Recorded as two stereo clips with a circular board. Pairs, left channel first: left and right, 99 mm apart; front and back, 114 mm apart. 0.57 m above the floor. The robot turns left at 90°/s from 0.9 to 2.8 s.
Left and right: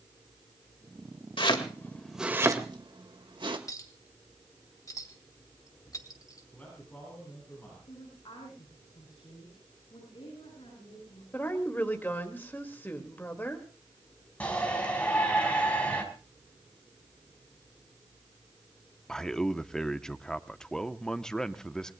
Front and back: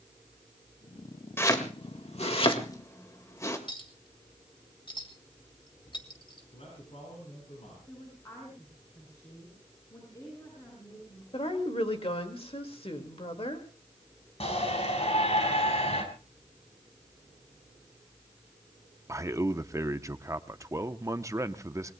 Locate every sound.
1.4 s chopping: 65° left, 1.7 m; by 3.6 s 60° right, 1.7 m
3.7 s a clink: 40° left, 2 m
6.5 s a man speaking: 15° left, 7.5 m
7.9 s a woman speaking: 55° left, 8.5 m
11.3 s a woman speaking: 20° left, 1.9 m
14.4 s a shout: 15° left, 5.5 m
19.1 s a man speaking: 165° left, 0.7 m